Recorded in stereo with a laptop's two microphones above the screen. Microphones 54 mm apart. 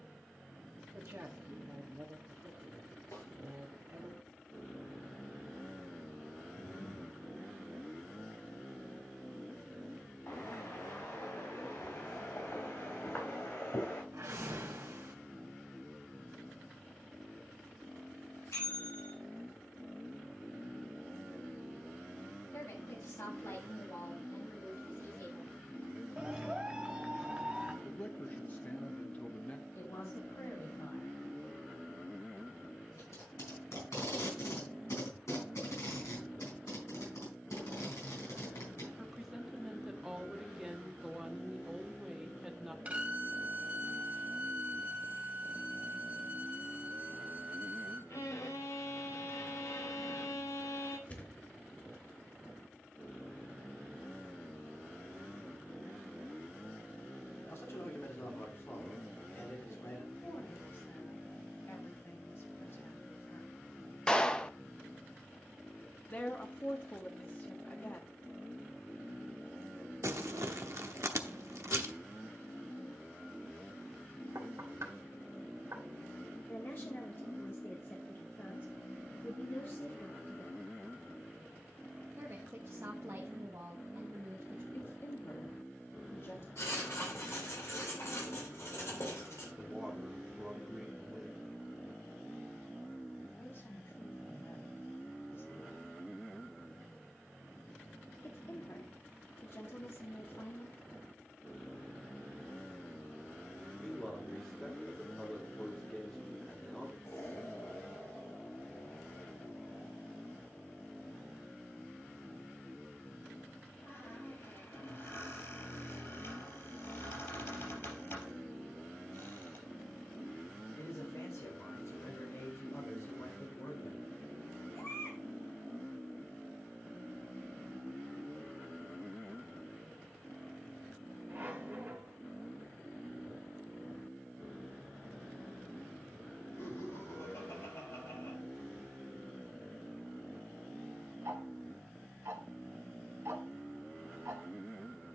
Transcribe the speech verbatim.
Спочатку на двадцять stop lighting the wall and remove the C cable. The liquor should stand until the next. It was a prairie fire. Her presentiment that all would again go on in the old way had nothing. Such an argument is not hard to follow, and it is random. Everything is pretend. There, a fourth bullet missed him again. Their nationality, once they had set foot in France, would be no safeguard to them. Irving clicked soft light from the wall and removed the truth info. Gentlemen. The water from green wind. Based on the truth of the matter, it's imperfect. The gentleness and refinement. Meanwhile, they stepped at the pilot towards Genji and now. A fancy of mine to render aid to others who might look worthy of it.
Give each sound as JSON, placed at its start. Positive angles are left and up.
{"t": 0.9, "sound": "a man speaking", "side_deg": -55, "distance_m": 1.3}
{"t": 3.1, "sound": "a snare drum", "side_deg": 70, "distance_m": 6.5}
{"t": 6.6, "sound": "breathing", "side_deg": 80, "distance_m": 4.5}
{"t": 10.3, "sound": "footsteps", "side_deg": 60, "distance_m": 5.0}
{"t": 14.1, "sound": "a whoosh", "side_deg": -70, "distance_m": 1.9}
{"t": 18.5, "sound": "a bell", "side_deg": 75, "distance_m": 4.5}
{"t": 22.5, "sound": "a woman speaking", "side_deg": 70, "distance_m": 5.0}
{"t": 26.2, "sound": "a clap", "side_deg": -20, "distance_m": 1.1}
{"t": 27.8, "sound": "a man speaking", "side_deg": 30, "distance_m": 0.6}
{"t": 29.8, "sound": "a woman speaking", "side_deg": 80, "distance_m": 5.0}
{"t": 33.0, "sound": "tape being pulled", "side_deg": 80, "distance_m": 4.0}
{"t": 39.0, "sound": "a woman speaking", "side_deg": -10, "distance_m": 1.2}
{"t": 42.9, "sound": "a violin", "side_deg": -30, "distance_m": 0.8}
{"t": 48.1, "sound": "a violin", "side_deg": 75, "distance_m": 1.0}
{"t": 51.1, "sound": "a thud", "side_deg": 30, "distance_m": 0.8}
{"t": 57.5, "sound": "a man speaking", "side_deg": 55, "distance_m": 2.5}
{"t": 60.2, "sound": "a woman speaking", "side_deg": 50, "distance_m": 1.3}
{"t": 64.1, "sound": "a clap", "side_deg": 20, "distance_m": 0.5}
{"t": 66.1, "sound": "a woman speaking", "side_deg": 35, "distance_m": 1.1}
{"t": 70.0, "sound": "crumpling", "side_deg": -70, "distance_m": 0.9}
{"t": 74.3, "sound": "knocking", "side_deg": -80, "distance_m": 1.9}
{"t": 76.5, "sound": "a woman speaking", "side_deg": 45, "distance_m": 1.0}
{"t": 82.2, "sound": "a woman speaking", "side_deg": -55, "distance_m": 1.1}
{"t": 84.7, "sound": "a woman speaking", "side_deg": 50, "distance_m": 1.6}
{"t": 86.6, "sound": "writing", "side_deg": 70, "distance_m": 2.5}
{"t": 89.6, "sound": "a man speaking", "side_deg": 0, "distance_m": 2.0}
{"t": 93.3, "sound": "a woman speaking", "side_deg": 60, "distance_m": 3.5}
{"t": 98.2, "sound": "a woman speaking", "side_deg": 55, "distance_m": 2.0}
{"t": 103.8, "sound": "a man speaking", "side_deg": 15, "distance_m": 2.5}
{"t": 107.0, "sound": "an explosion", "side_deg": 80, "distance_m": 6.5}
{"t": 113.8, "sound": "a squeak", "side_deg": 55, "distance_m": 4.0}
{"t": 120.8, "sound": "a man speaking", "side_deg": 65, "distance_m": 5.0}
{"t": 124.7, "sound": "a baby crying", "side_deg": 90, "distance_m": 4.0}
{"t": 131.3, "sound": "a squeak", "side_deg": -45, "distance_m": 1.3}
{"t": 136.6, "sound": "laughter", "side_deg": 70, "distance_m": 5.5}
{"t": 141.2, "sound": "ticking", "side_deg": -65, "distance_m": 1.2}